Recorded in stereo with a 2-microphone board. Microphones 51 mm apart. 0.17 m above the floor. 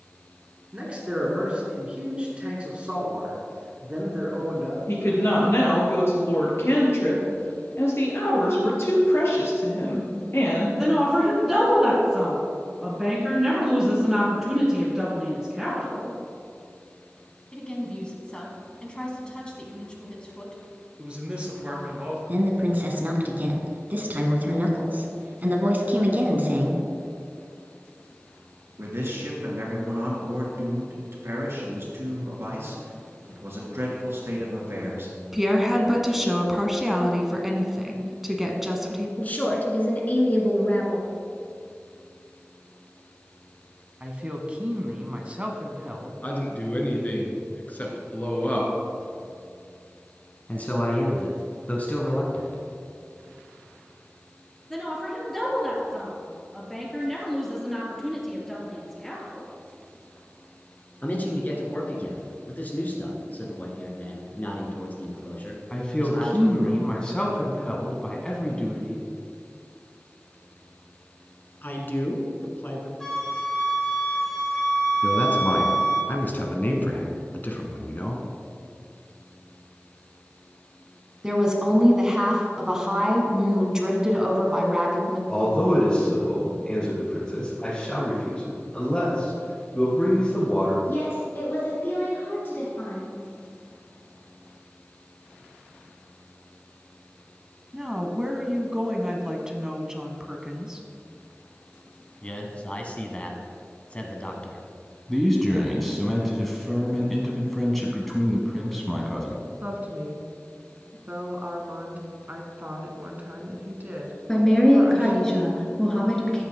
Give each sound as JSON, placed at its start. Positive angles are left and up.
{"t": 0.7, "sound": "a man speaking", "side_deg": -20, "distance_m": 2.5}
{"t": 4.9, "sound": "a woman speaking", "side_deg": 60, "distance_m": 3.0}
{"t": 10.8, "sound": "a woman speaking", "side_deg": 5, "distance_m": 2.5}
{"t": 17.5, "sound": "a woman speaking", "side_deg": 20, "distance_m": 1.7}
{"t": 21.0, "sound": "a man speaking", "side_deg": -25, "distance_m": 2.0}
{"t": 22.3, "sound": "a woman speaking", "side_deg": -35, "distance_m": 1.6}
{"t": 28.8, "sound": "a man speaking", "side_deg": -55, "distance_m": 3.0}
{"t": 35.3, "sound": "a woman speaking", "side_deg": -5, "distance_m": 1.2}
{"t": 39.2, "sound": "a woman speaking", "side_deg": 35, "distance_m": 1.7}
{"t": 44.0, "sound": "a man speaking", "side_deg": -25, "distance_m": 1.1}
{"t": 46.2, "sound": "a man speaking", "side_deg": 35, "distance_m": 2.0}
{"t": 50.5, "sound": "a man speaking", "side_deg": 30, "distance_m": 1.2}
{"t": 54.7, "sound": "a woman speaking", "side_deg": 10, "distance_m": 3.0}
{"t": 61.0, "sound": "a man speaking", "side_deg": 35, "distance_m": 2.0}
{"t": 65.7, "sound": "a man speaking", "side_deg": 20, "distance_m": 1.3}
{"t": 71.6, "sound": "a man speaking", "side_deg": 45, "distance_m": 1.5}
{"t": 73.0, "sound": "a flute", "side_deg": 15, "distance_m": 2.0}
{"t": 75.0, "sound": "a man speaking", "side_deg": 40, "distance_m": 1.4}
{"t": 81.2, "sound": "a woman speaking", "side_deg": -10, "distance_m": 1.6}
{"t": 85.3, "sound": "a man speaking", "side_deg": 20, "distance_m": 4.0}
{"t": 90.8, "sound": "a woman speaking", "side_deg": 50, "distance_m": 2.5}
{"t": 97.7, "sound": "a woman speaking", "side_deg": -10, "distance_m": 1.0}
{"t": 102.2, "sound": "a man speaking", "side_deg": 25, "distance_m": 1.1}
{"t": 105.1, "sound": "a man speaking", "side_deg": 5, "distance_m": 1.1}
{"t": 109.6, "sound": "a woman speaking", "side_deg": -35, "distance_m": 1.5}
{"t": 114.3, "sound": "a woman speaking", "side_deg": 15, "distance_m": 2.0}